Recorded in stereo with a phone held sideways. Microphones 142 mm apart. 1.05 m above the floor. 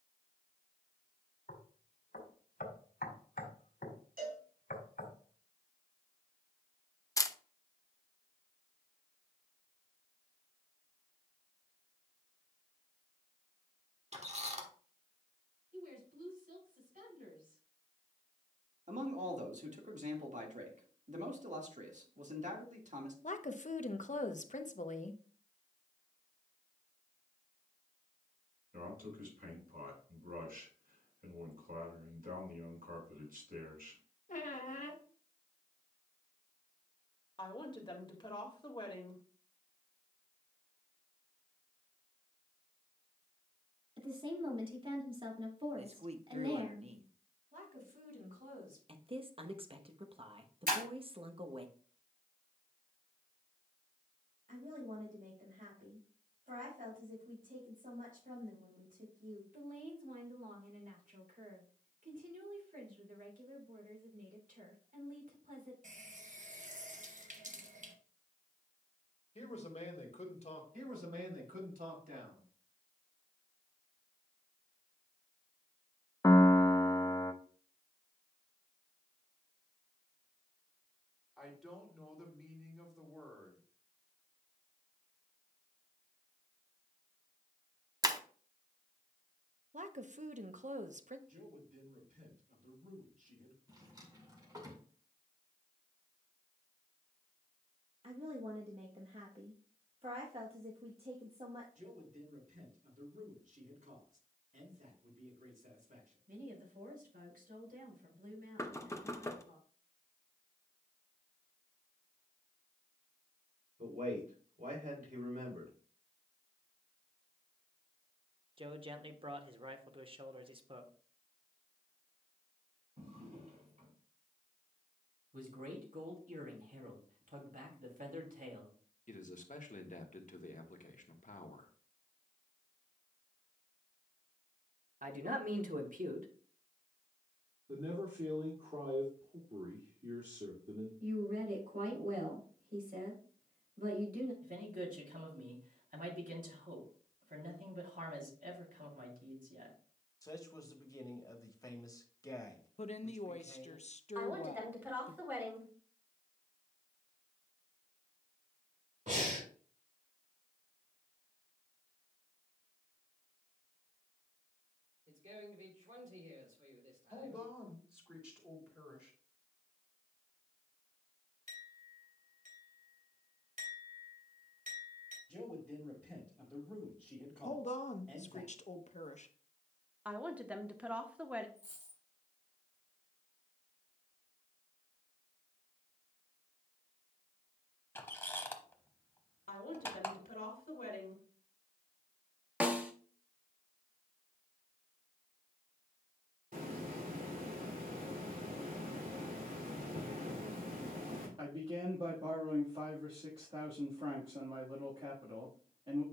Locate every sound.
1.5 s knocking: 80° left, 1.9 m
4.2 s a cowbell: 85° right, 4 m
7.2 s a camera shutter: 20° left (ahead or behind), 0.5 m
14.1 s a squeak: 50° right (ahead or behind), 1.3 m
15.7 s a woman speaking: 80° right, 5 m
18.9 s a man speaking: 55° right (ahead or behind), 1.7 m
23.2 s a woman speaking: 55° left (ahead or behind), 0.7 m
28.7 s a man speaking: 80° right, 5 m
34.3 s a squeak: 60° left (ahead or behind), 1.0 m
37.4 s a woman speaking: 30° left (ahead or behind), 1.8 m
44.0 s a woman speaking: 35° right (ahead or behind), 2 m
45.8 s a man speaking: 45° right (ahead or behind), 0.8 m
47.5 s a woman speaking: 70° right (ahead or behind), 3.5 m
48.9 s a woman speaking: 40° right (ahead or behind), 0.9 m
50.7 s breaking glass: 75° right (ahead or behind), 4.5 m
54.5 s a woman speaking: 75° right (ahead or behind), 4.5 m
59.5 s a woman speaking: 65° right (ahead or behind), 3 m
65.8 s a running tap: 60° right (ahead or behind), 1.0 m
69.3 s a man speaking: 50° left (ahead or behind), 1.8 m
70.7 s a man speaking: 75° right (ahead or behind), 3 m
76.2 s a piano: 25° left (ahead or behind), 0.6 m
81.4 s a woman speaking: centre (ahead or behind), 2.5 m
88.0 s breaking glass: 25° right (ahead or behind), 0.6 m
89.7 s a woman speaking: 55° right (ahead or behind), 0.7 m
91.3 s a man speaking: 70° right (ahead or behind), 5 m
93.7 s a drawer: 25° right (ahead or behind), 2.5 m
98.0 s a woman speaking: 45° right (ahead or behind), 1.0 m
101.8 s a man speaking: 65° right (ahead or behind), 4.5 m
106.3 s a woman speaking: 80° right, 5 m
108.6 s knocking: 20° left (ahead or behind), 0.7 m
113.8 s a man speaking: 70° right (ahead or behind), 3.5 m
118.6 s a man speaking: 35° right (ahead or behind), 1.0 m
123.0 s a drawer: 55° right (ahead or behind), 4.5 m
125.3 s a man speaking: 70° right (ahead or behind), 2.5 m
129.1 s a man speaking: 60° left (ahead or behind), 1.1 m
135.0 s a man speaking: 65° right (ahead or behind), 1.3 m
137.7 s a man speaking: 45° right (ahead or behind), 1.9 m
141.0 s a woman speaking: 80° right, 3.5 m
144.4 s a man speaking: 70° right (ahead or behind), 3 m
150.2 s a man speaking: 25° left (ahead or behind), 1.1 m
152.8 s a woman speaking: 50° left (ahead or behind), 0.6 m
154.2 s a woman speaking: 15° right (ahead or behind), 2.5 m
159.1 s breathing: 60° right (ahead or behind), 4.5 m
165.1 s a man speaking: 55° right (ahead or behind), 3 m
167.1 s a woman speaking: 5° right (ahead or behind), 3.5 m
171.5 s a clink: 65° right (ahead or behind), 2.5 m
175.3 s a man speaking: 5° right (ahead or behind), 4 m
177.4 s a woman speaking: 50° left (ahead or behind), 0.7 m
180.1 s a woman speaking: 10° right (ahead or behind), 0.8 m
181.6 s a dropped coin: 55° right (ahead or behind), 3 m
187.9 s a squeak: 15° left (ahead or behind), 0.9 m
189.5 s a woman speaking: 70° left (ahead or behind), 2 m
192.6 s a snare drum: 10° right (ahead or behind), 0.9 m
196.5 s a hiss: 65° right (ahead or behind), 2.5 m
201.4 s a man speaking: 40° right (ahead or behind), 1.5 m